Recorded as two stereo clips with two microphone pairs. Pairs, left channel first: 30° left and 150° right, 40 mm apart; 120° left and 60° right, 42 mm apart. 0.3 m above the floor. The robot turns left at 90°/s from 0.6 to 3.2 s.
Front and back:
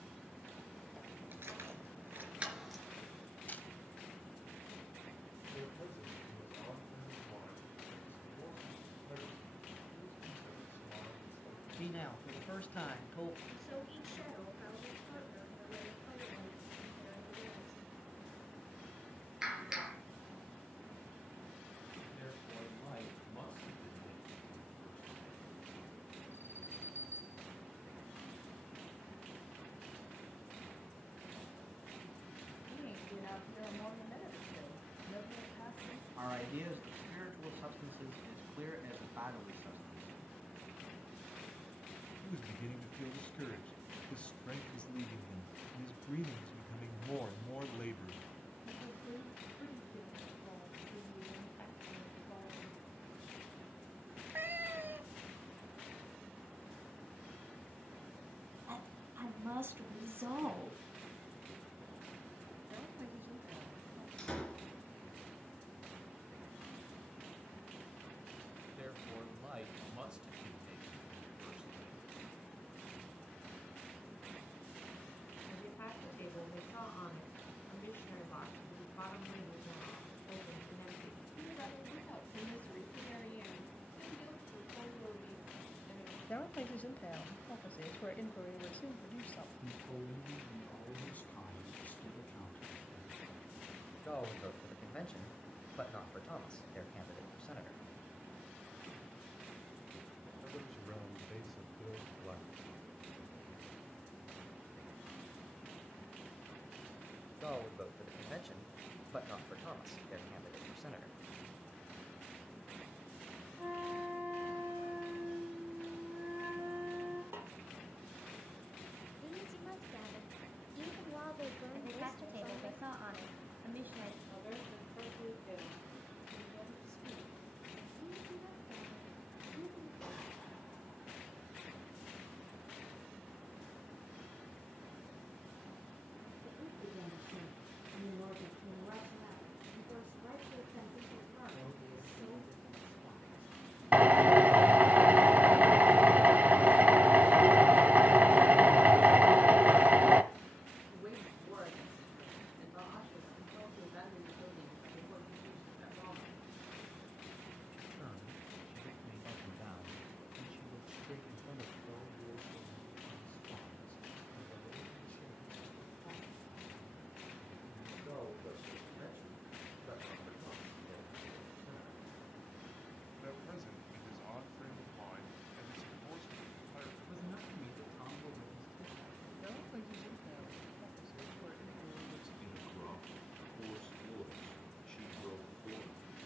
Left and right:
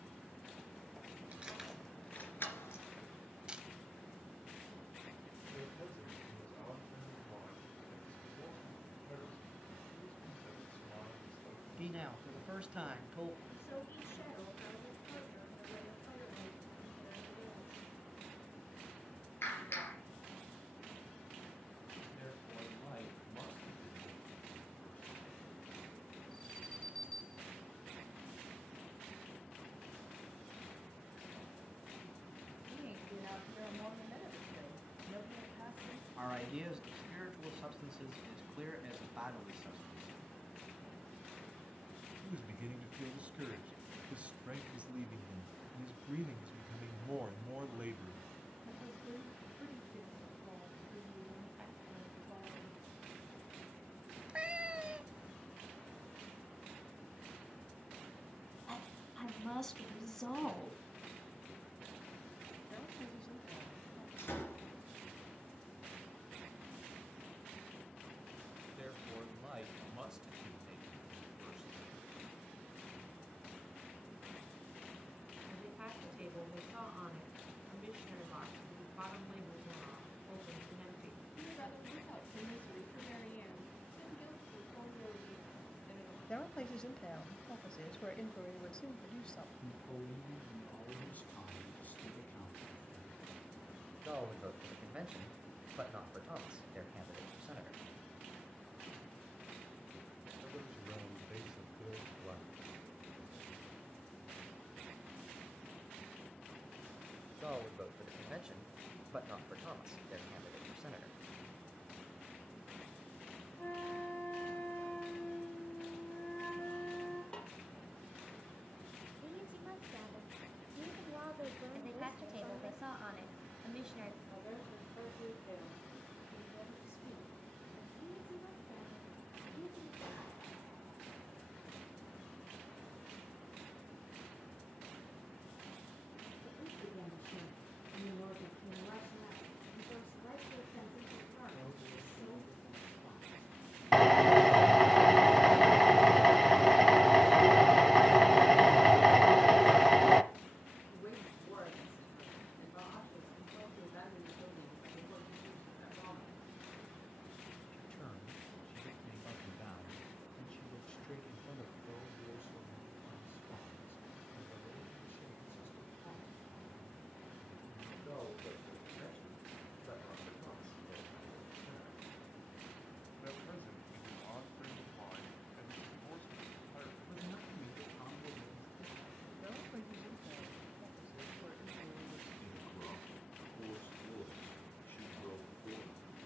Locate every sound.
1.3 s keys jangling: 110° right, 3 m; by 2.8 s 115° left, 3 m
3.5 s a camera shutter: straight ahead, 1.0 m
5.5 s a man speaking: 65° left, 5.5 m
11.8 s a man speaking: 10° right, 1.5 m
13.5 s a woman speaking: 120° left, 3.5 m
19.4 s a clap: 135° left, 3.5 m
22.2 s a man speaking: 80° left, 2 m
26.3 s an alarm: 170° right, 3.5 m
32.7 s a woman speaking: 15° right, 2.5 m
36.2 s a man speaking: 125° right, 1.9 m
42.2 s a man speaking: 15° right, 1.3 m
48.6 s a woman speaking: 15° left, 1.6 m
54.1 s a cat meowing: 115° right, 0.6 m
58.7 s a woman speaking: 160° right, 2.5 m
62.7 s a woman speaking: 175° right, 1.7 m
64.2 s a door slam: 100° left, 3.5 m
68.8 s a man speaking: 110° right, 1.4 m
75.5 s a woman speaking: 10° left, 3.5 m
81.3 s a woman speaking: 80° left, 2 m
86.3 s a woman speaking: 60° left, 1.2 m
89.6 s a man speaking: 80° left, 3 m
94.0 s a man speaking: 15° right, 1.8 m
100.4 s a man speaking: 50° right, 1.3 m
107.4 s a man speaking: 55° right, 1.0 m
113.6 s a flute: 160° left, 4 m
117.3 s a snare drum: 175° right, 3.5 m
119.2 s a woman speaking: 45° right, 1.4 m
121.7 s a woman speaking: 125° right, 2 m
124.3 s a woman speaking: 100° left, 6.5 m
127.9 s a woman speaking: 155° left, 2 m
130.0 s a gunshot: 110° left, 7 m
136.4 s a woman speaking: 160° left, 3.5 m
141.5 s a man speaking: 155° left, 5 m
143.9 s a drill: 145° right, 0.8 m
150.9 s a woman speaking: 145° left, 3.5 m
157.7 s a man speaking: 165° left, 1.3 m
161.8 s a man speaking: 95° left, 6 m
168.1 s a man speaking: straight behind, 4 m
173.2 s a man speaking: 120° left, 1.4 m
177.0 s a man speaking: 140° left, 2 m
179.4 s a woman speaking: 80° right, 1.2 m
182.4 s a man speaking: 100° left, 2.5 m